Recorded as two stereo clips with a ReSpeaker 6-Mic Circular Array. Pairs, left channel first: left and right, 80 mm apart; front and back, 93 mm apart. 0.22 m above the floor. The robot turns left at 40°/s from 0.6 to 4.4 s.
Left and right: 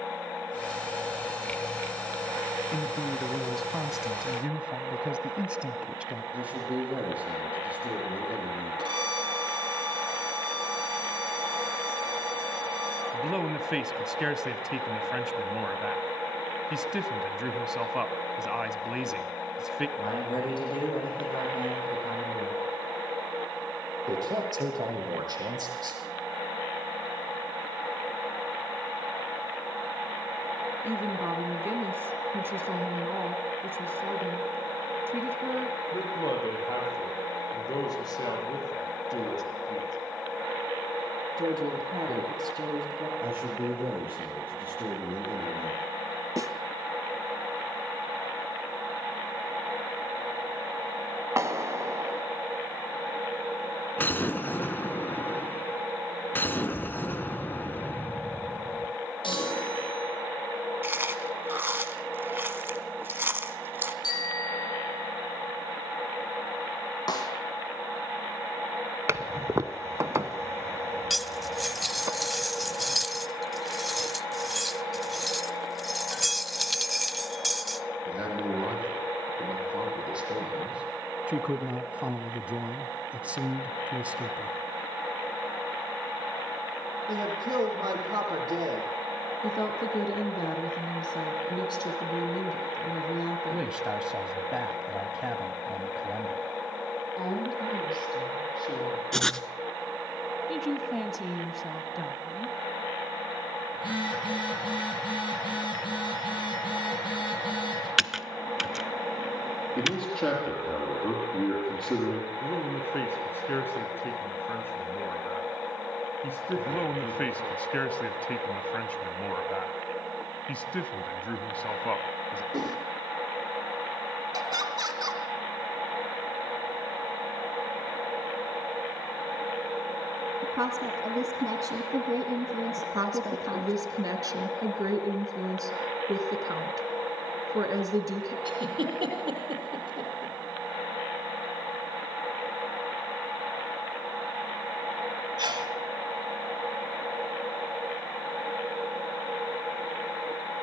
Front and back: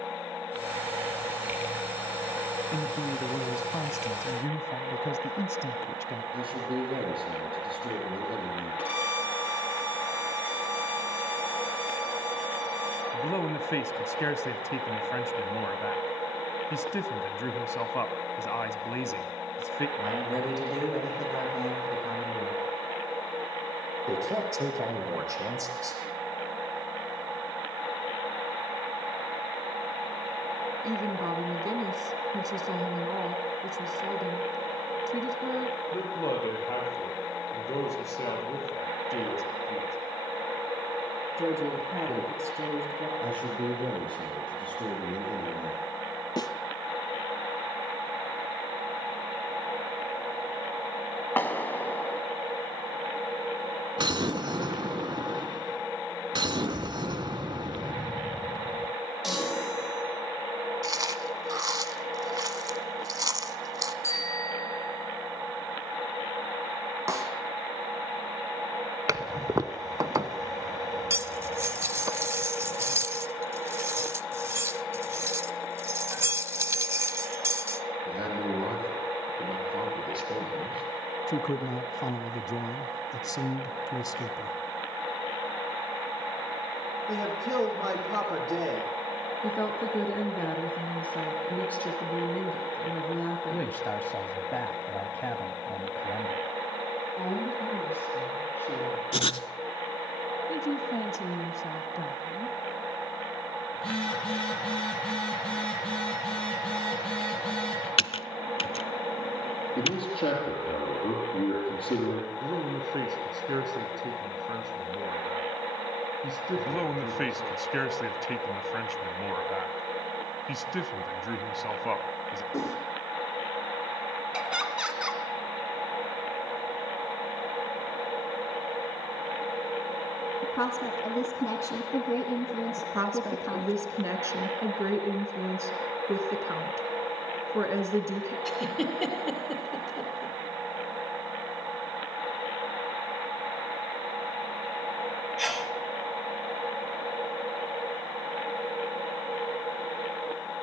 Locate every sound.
2.7 s a man speaking: 40° left, 1.1 m; by 6.2 s 30° right, 1.1 m
6.3 s a man speaking: 165° right, 8 m
8.8 s a violin: 110° right, 4.5 m
13.1 s a man speaking: 15° right, 1.2 m
20.0 s a man speaking: 95° left, 9 m
24.1 s a man speaking: 125° right, 7 m
30.8 s a woman speaking: 145° right, 2.5 m
35.9 s a man speaking: 55° left, 7 m
41.4 s a woman speaking: 125° right, 5 m
43.2 s a man speaking: 155° right, 5.5 m
46.4 s a snare drum: 45° right, 1.3 m
51.4 s a clap: 60° right, 1.4 m
54.0 s an explosion: 150° left, 0.8 m
59.2 s a chime: 90° left, 6 m
60.8 s chewing: 145° right, 1.0 m
64.0 s a bicycle bell: 60° left, 5 m
67.1 s a snare drum: 125° left, 2.5 m
69.1 s a toilet flushing: 135° right, 0.9 m
71.1 s cutlery clinking: straight behind, 0.6 m
78.0 s a man speaking: 170° right, 9.5 m
81.3 s a man speaking: 25° right, 1.3 m
87.1 s a man speaking: 130° right, 6.5 m
89.4 s a woman speaking: 70° left, 4 m
93.5 s a man speaking: 30° right, 1.0 m
97.2 s a woman speaking: 65° left, 8 m
99.1 s writing: 5° left, 0.6 m
100.5 s a woman speaking: straight ahead, 1.6 m
103.8 s a phone buzzing: 80° left, 8 m
108.0 s typing on a keyboard: 5° right, 0.5 m
109.8 s a man speaking: 20° left, 7.5 m
112.3 s a man speaking: 150° left, 3 m
116.5 s a man speaking: 90° left, 1.1 m
122.5 s a whoosh: 60° right, 3.5 m
124.3 s laughter: 105° right, 2.5 m
130.4 s a woman speaking: 55° right, 2.5 m
132.8 s a woman speaking: 125° right, 3 m
138.4 s a giggle: 90° right, 5 m
145.4 s a sneeze: 90° right, 2.5 m